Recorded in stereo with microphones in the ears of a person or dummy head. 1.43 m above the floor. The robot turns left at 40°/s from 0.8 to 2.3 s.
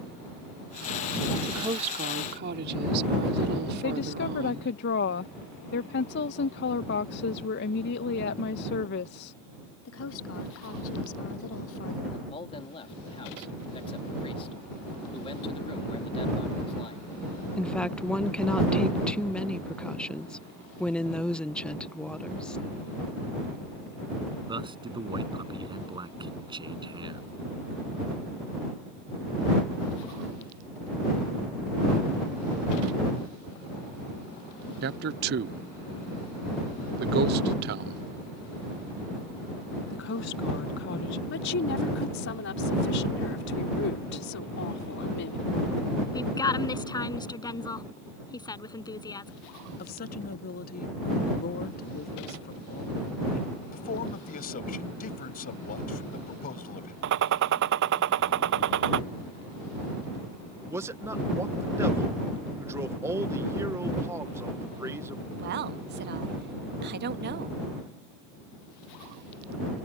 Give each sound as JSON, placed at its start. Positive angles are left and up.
{"t": 1.5, "sound": "a woman speaking", "azimuth_deg": -20}
{"t": 3.8, "sound": "a woman speaking", "side_deg": 60}
{"t": 9.8, "sound": "a woman speaking", "side_deg": 75}
{"t": 12.3, "sound": "a man speaking", "side_deg": 30}
{"t": 17.6, "sound": "a woman speaking", "side_deg": 5}
{"t": 24.5, "sound": "a man speaking", "side_deg": -25}
{"t": 34.8, "sound": "a man speaking", "side_deg": -50}
{"t": 39.9, "sound": "a woman speaking", "side_deg": 70}
{"t": 41.3, "sound": "a woman speaking", "side_deg": 70}
{"t": 46.1, "sound": "a woman speaking", "side_deg": 25}
{"t": 49.8, "sound": "a woman speaking", "side_deg": 50}
{"t": 53.7, "sound": "a man speaking", "side_deg": 50}
{"t": 57.0, "sound": "a gunshot", "side_deg": -65}
{"t": 60.7, "sound": "a man speaking", "side_deg": -15}
{"t": 65.3, "sound": "a woman speaking", "side_deg": -55}